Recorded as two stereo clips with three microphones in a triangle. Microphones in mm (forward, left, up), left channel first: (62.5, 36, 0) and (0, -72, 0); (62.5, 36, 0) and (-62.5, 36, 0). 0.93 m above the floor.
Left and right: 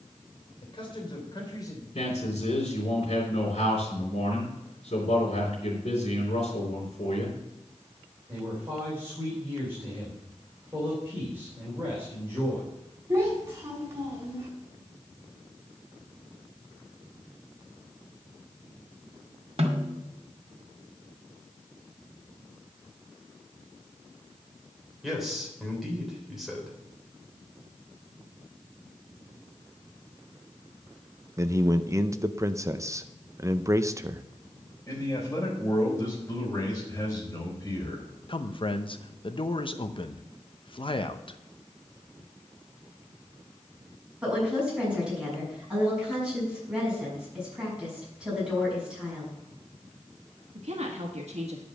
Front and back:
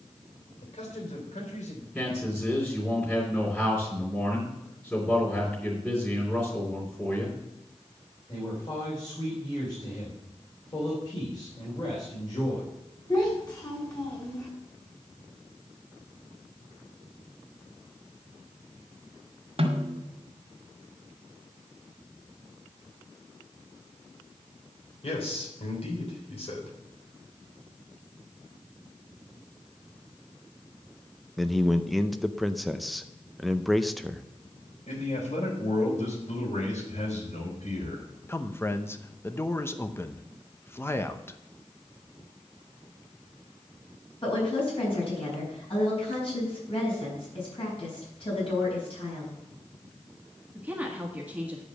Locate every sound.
0.6 s a man speaking: 20° left, 3 m; by 1.9 s 5° right, 3 m
1.9 s a man speaking: 85° left, 3 m
8.3 s a man speaking: 50° right, 4 m
13.1 s a child speaking: 55° right, 4.5 m
19.6 s a snare drum: 145° right, 1.8 m
25.0 s a man speaking: 30° right, 3.5 m
31.4 s a man speaking: 90° right, 0.6 m
34.9 s a man speaking: 5° right, 4 m
38.3 s a man speaking: 65° left, 0.8 m
44.2 s a woman speaking: 40° right, 6.5 m
50.5 s a woman speaking: 105° right, 1.5 m